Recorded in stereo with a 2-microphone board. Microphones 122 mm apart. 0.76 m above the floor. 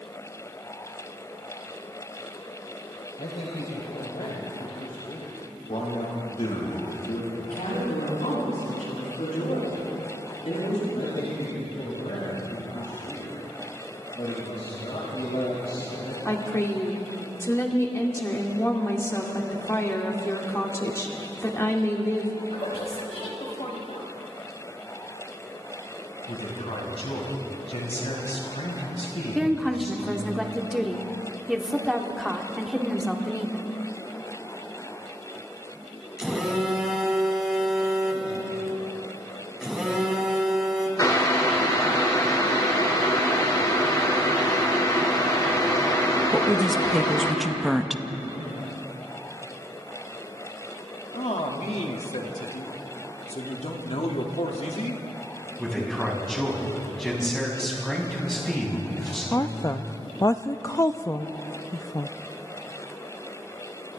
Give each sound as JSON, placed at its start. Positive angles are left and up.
{"t": 3.2, "sound": "a man speaking", "side_deg": 80, "distance_m": 3.5}
{"t": 5.7, "sound": "a man speaking", "side_deg": 65, "distance_m": 4.0}
{"t": 7.4, "sound": "a woman speaking", "side_deg": 85, "distance_m": 7.0}
{"t": 10.9, "sound": "a man speaking", "side_deg": 55, "distance_m": 5.0}
{"t": 16.2, "sound": "a woman speaking", "side_deg": 25, "distance_m": 2.0}
{"t": 22.5, "sound": "a woman speaking", "side_deg": 60, "distance_m": 5.0}
{"t": 26.3, "sound": "a man speaking", "side_deg": 60, "distance_m": 5.0}
{"t": 29.4, "sound": "a woman speaking", "side_deg": -5, "distance_m": 1.6}
{"t": 36.2, "sound": "a phone buzzing", "side_deg": -5, "distance_m": 3.5}
{"t": 41.0, "sound": "boiling", "side_deg": 30, "distance_m": 2.5}
{"t": 46.3, "sound": "a woman speaking", "side_deg": 0, "distance_m": 0.7}
{"t": 51.1, "sound": "a man speaking", "side_deg": 60, "distance_m": 2.0}
{"t": 55.6, "sound": "a man speaking", "side_deg": 5, "distance_m": 5.5}
{"t": 59.3, "sound": "a woman speaking", "side_deg": 25, "distance_m": 0.6}